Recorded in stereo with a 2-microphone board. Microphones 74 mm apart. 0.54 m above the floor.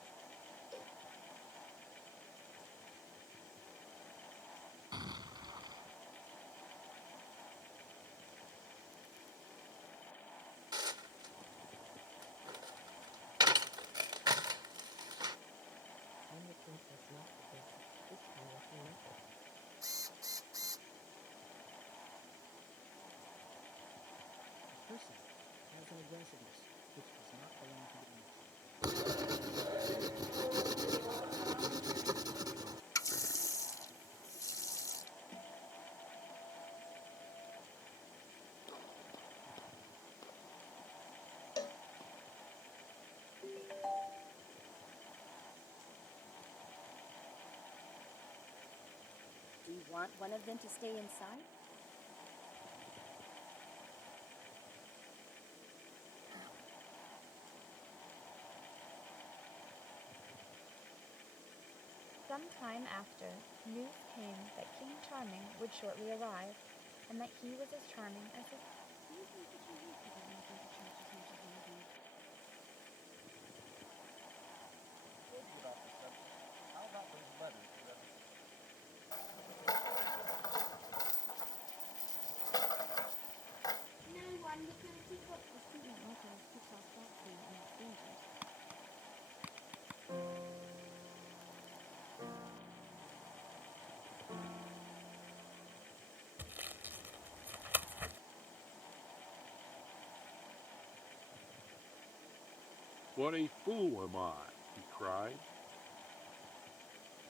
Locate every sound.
0.7 s a cowbell: 5° right (ahead or behind)
4.9 s an explosion: 75° right (ahead or behind)
10.7 s dishes clattering: 70° right (ahead or behind)
16.3 s a woman speaking: 55° right (ahead or behind)
19.8 s a drill: 55° right (ahead or behind)
24.7 s a man speaking: 80° right
28.8 s writing: 60° right (ahead or behind)
33.0 s a running tap: 55° left (ahead or behind)
35.3 s a guitar: 80° left
38.7 s a gunshot: 60° left (ahead or behind)
41.6 s a cowbell: 75° left (ahead or behind)
43.4 s a ringtone: 5° right (ahead or behind)
49.6 s a woman speaking: 30° left (ahead or behind)
56.3 s whispering: 65° right (ahead or behind)
62.3 s a woman speaking: 15° right (ahead or behind)
69.1 s a woman speaking: 5° left (ahead or behind)
75.2 s a man speaking: 55° right (ahead or behind)
79.1 s a rattle: 65° left (ahead or behind)
84.0 s a child speaking: 5° left (ahead or behind)
85.5 s a woman speaking: 45° right (ahead or behind)
88.4 s tapping: 20° right (ahead or behind)
90.1 s a piano: 50° right (ahead or behind)
96.4 s sawing: 30° right (ahead or behind)
103.2 s a man speaking: 10° right (ahead or behind)